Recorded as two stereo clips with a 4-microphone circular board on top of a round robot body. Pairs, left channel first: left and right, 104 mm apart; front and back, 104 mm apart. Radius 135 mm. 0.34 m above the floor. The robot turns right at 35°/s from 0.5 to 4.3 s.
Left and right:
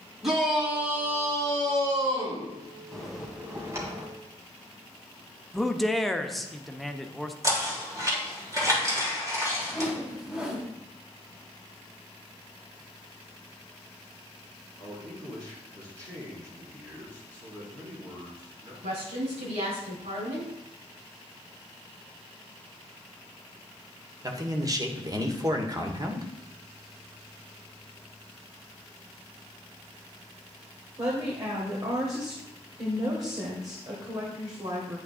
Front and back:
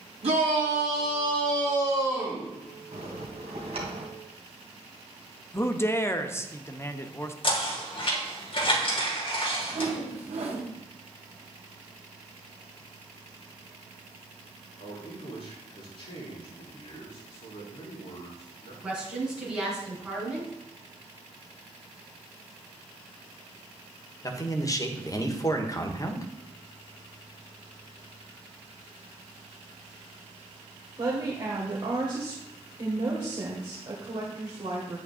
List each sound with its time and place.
0.2 s a shout: straight behind, 5 m; by 2.5 s 110° right, 5 m
2.9 s a bell: straight behind, 2.5 m; by 4.1 s 140° right, 2.5 m
5.5 s a man speaking: 5° left, 1.0 m
7.4 s knocking: 35° right, 3.5 m
9.6 s a whoosh: 170° right, 2.5 m
14.8 s a man speaking: 35° right, 6 m
18.8 s a woman speaking: 95° right, 4.5 m
24.2 s a man speaking: 45° right, 1.5 m
31.0 s a woman speaking: 140° right, 2 m